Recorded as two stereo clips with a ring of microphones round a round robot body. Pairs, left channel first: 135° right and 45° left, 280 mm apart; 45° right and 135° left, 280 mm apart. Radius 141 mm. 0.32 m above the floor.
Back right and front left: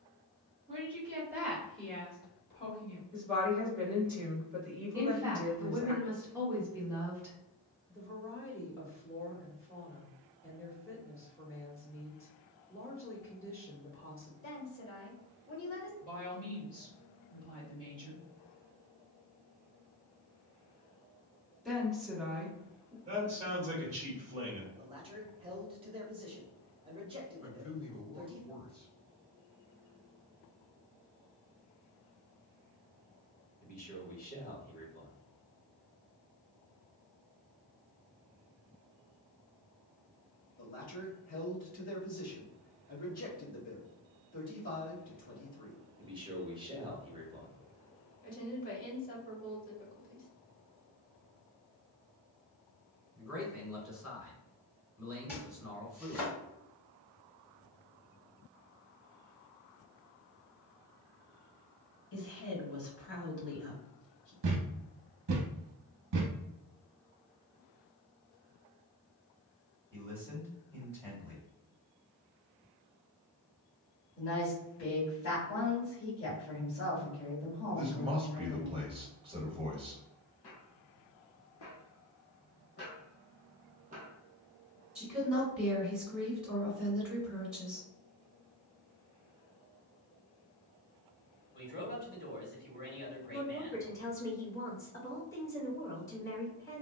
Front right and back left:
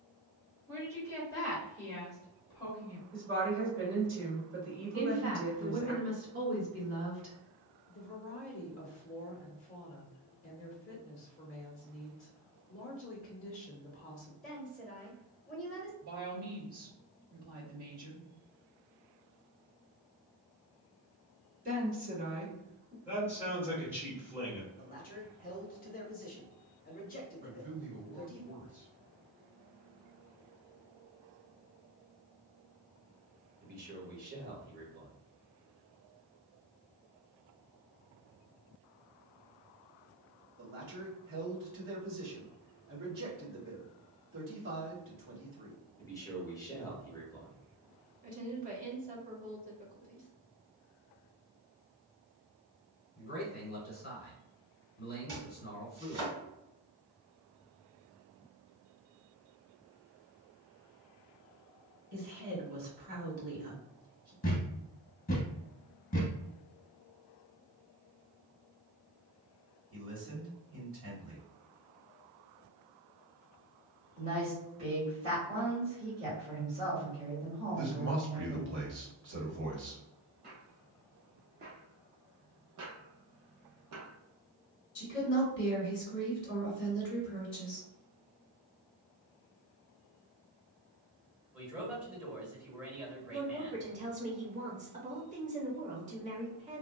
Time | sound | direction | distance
0.7 | a woman speaking | 20° left | 1.4 m
3.1 | a woman speaking | 170° left | 1.9 m
4.9 | a woman speaking | 125° left | 1.6 m
7.9 | a woman speaking | 65° right | 0.9 m
14.4 | a woman speaking | 130° right | 1.1 m
16.0 | a woman speaking | straight behind | 1.7 m
21.6 | a woman speaking | 140° left | 1.5 m
23.1 | a man speaking | 65° left | 1.2 m
24.8 | a man speaking | 10° right | 1.0 m
27.4 | a man speaking | 165° left | 2.0 m
33.6 | a man speaking | 175° left | 1.2 m
40.6 | a man speaking | 170° left | 1.7 m
46.0 | a man speaking | 10° left | 0.9 m
48.2 | a woman speaking | straight behind | 1.2 m
53.2 | a man speaking | 40° right | 1.7 m
55.3 | chopping | 145° left | 2.0 m
62.1 | a woman speaking | 170° right | 1.8 m
64.4 | a thud | 20° left | 0.8 m
69.9 | a man speaking | 145° left | 1.9 m
74.2 | a woman speaking | 170° right | 1.7 m
77.7 | a man speaking | 110° left | 1.3 m
80.4 | footsteps | 160° right | 1.7 m
85.0 | a woman speaking | 40° right | 1.6 m
91.5 | a man speaking | 145° right | 1.5 m
93.3 | a woman speaking | 160° left | 1.2 m